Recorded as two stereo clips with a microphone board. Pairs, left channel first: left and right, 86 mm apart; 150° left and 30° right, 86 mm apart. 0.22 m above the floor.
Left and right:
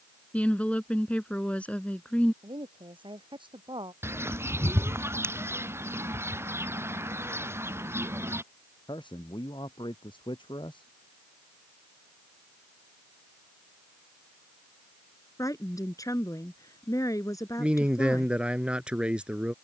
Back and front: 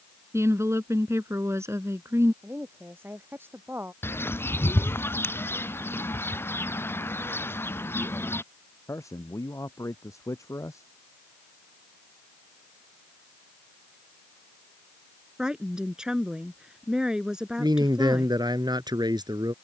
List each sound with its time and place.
0.3 s a woman speaking: 15° left
2.4 s a woman speaking: 95° right
4.0 s a bird: 150° right
8.9 s a man speaking: 100° left
15.4 s a woman speaking: 50° left
17.6 s a man speaking: 15° right